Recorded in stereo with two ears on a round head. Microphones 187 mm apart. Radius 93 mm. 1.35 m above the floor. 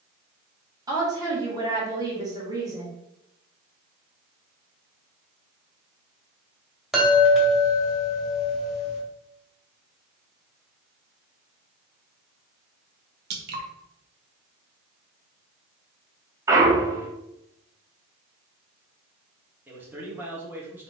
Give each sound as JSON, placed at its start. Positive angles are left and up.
{"t": 0.9, "sound": "a woman speaking", "side_deg": -20, "distance_m": 2.0}
{"t": 6.9, "sound": "a chime", "side_deg": 0, "distance_m": 1.3}
{"t": 13.3, "sound": "dripping", "side_deg": -55, "distance_m": 0.9}
{"t": 16.5, "sound": "a clunk", "side_deg": -15, "distance_m": 0.8}
{"t": 19.7, "sound": "a man speaking", "side_deg": -10, "distance_m": 1.4}